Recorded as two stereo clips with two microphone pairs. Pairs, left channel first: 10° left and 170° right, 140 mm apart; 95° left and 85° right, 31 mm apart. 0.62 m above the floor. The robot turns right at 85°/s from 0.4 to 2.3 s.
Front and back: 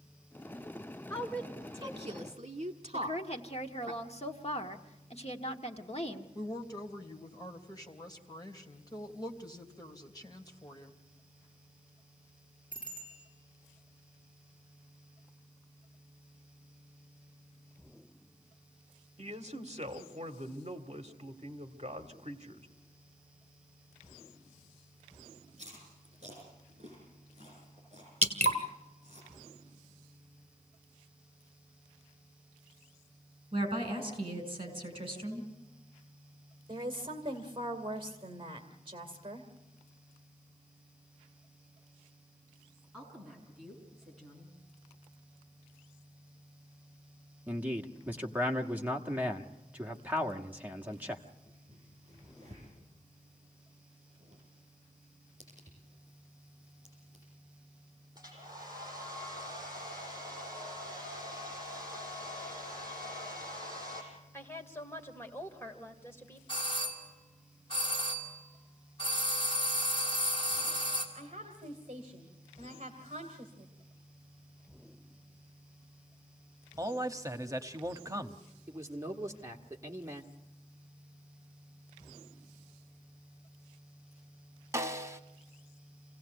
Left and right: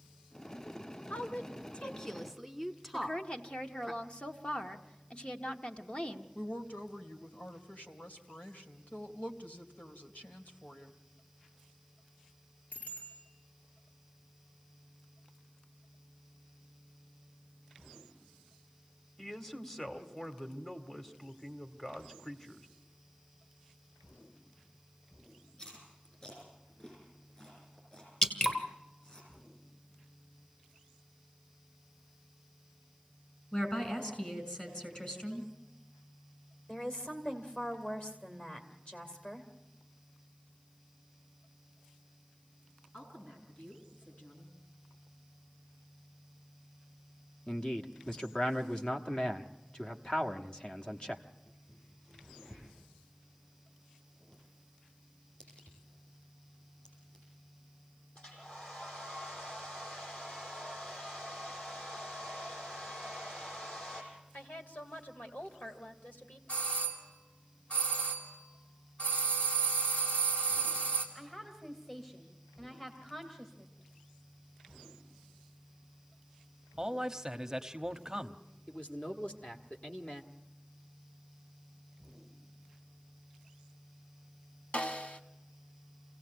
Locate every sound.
1.1 s a woman speaking: 75° left, 1.8 m; by 3.9 s 175° left, 1.8 m
2.9 s a woman speaking: 40° left, 1.4 m
6.3 s a woman speaking: 75° left, 2.5 m
12.7 s a bicycle bell: 70° left, 8 m
19.2 s a man speaking: 160° left, 1.6 m
25.6 s chewing: 150° left, 9 m
28.2 s dripping: 150° left, 1.9 m
33.5 s a woman speaking: 145° left, 5 m
36.7 s a woman speaking: 145° left, 2.5 m
42.9 s a woman speaking: 100° left, 7 m
47.5 s a man speaking: 125° left, 1.3 m
51.5 s a crack: 155° left, 9 m
58.1 s a hair dryer: 130° left, 5.5 m
64.3 s a woman speaking: 85° left, 2 m
66.5 s a doorbell: 60° left, 4.5 m
71.2 s a woman speaking: 150° left, 2.5 m
76.8 s a man speaking: 130° right, 1.0 m
78.7 s a man speaking: 130° left, 1.7 m
84.7 s a snare drum: 125° left, 0.9 m